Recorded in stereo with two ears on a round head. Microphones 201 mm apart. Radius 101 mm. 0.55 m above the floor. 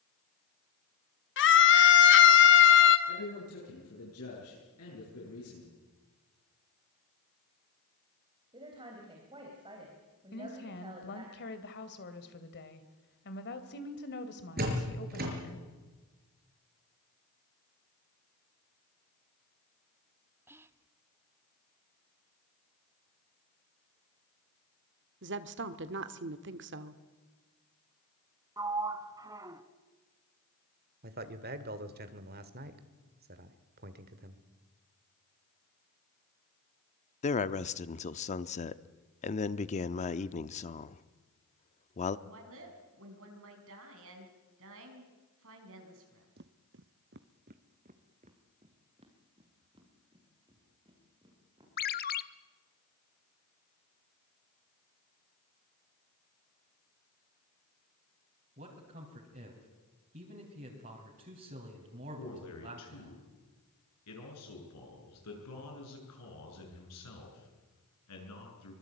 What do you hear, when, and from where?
1.4 s a scream: 55° left (ahead or behind), 1.9 m
3.1 s a man speaking: 75° left (ahead or behind), 8.5 m
8.5 s a woman speaking: 25° right (ahead or behind), 3.5 m
10.3 s a woman speaking: 50° left (ahead or behind), 2.5 m
14.6 s a door slam: 45° right (ahead or behind), 6 m
20.5 s whispering: 10° right (ahead or behind), 0.6 m
25.2 s a woman speaking: 55° right (ahead or behind), 1.3 m
28.6 s a sliding door: 15° right (ahead or behind), 1.2 m
31.0 s a man speaking: 45° right (ahead or behind), 1.7 m
37.2 s a man speaking: 30° left (ahead or behind), 0.7 m
42.3 s a woman speaking: 65° right (ahead or behind), 5.5 m
46.4 s footsteps: 45° right (ahead or behind), 1.0 m; by 51.7 s 20° right (ahead or behind), 7.5 m
51.8 s a ringtone: 45° left (ahead or behind), 0.7 m
58.6 s a man speaking: 40° right (ahead or behind), 3 m
62.2 s a man speaking: 80° left, 7.5 m